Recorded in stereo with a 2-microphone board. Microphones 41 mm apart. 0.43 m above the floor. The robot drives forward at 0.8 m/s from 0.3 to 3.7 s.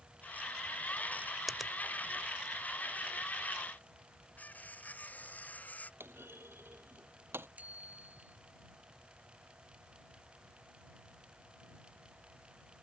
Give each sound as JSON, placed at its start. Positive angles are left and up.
{"t": 1.5, "sound": "a finger snap", "side_deg": -5}
{"t": 4.4, "sound": "cutlery clinking", "side_deg": 45}
{"t": 6.0, "sound": "a clunk", "side_deg": -85}
{"t": 7.6, "sound": "a bicycle bell", "side_deg": -40}